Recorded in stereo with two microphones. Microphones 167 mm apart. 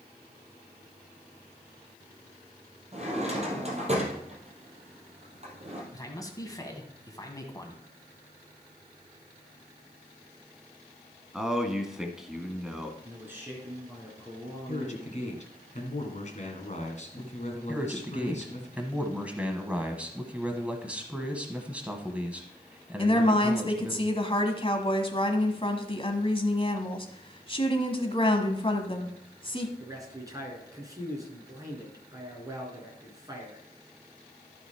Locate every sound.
2.9 s a drawer: 45° right (ahead or behind), 2.5 m
5.9 s a man speaking: 25° left (ahead or behind), 1.7 m
11.3 s a man speaking: 5° right (ahead or behind), 1.6 m
13.0 s a man speaking: 15° right (ahead or behind), 3 m
14.7 s a man speaking: 50° left (ahead or behind), 2.5 m
17.7 s a man speaking: 10° right (ahead or behind), 1.2 m
23.0 s a woman speaking: 35° left (ahead or behind), 1.3 m
29.8 s a man speaking: 20° right (ahead or behind), 3 m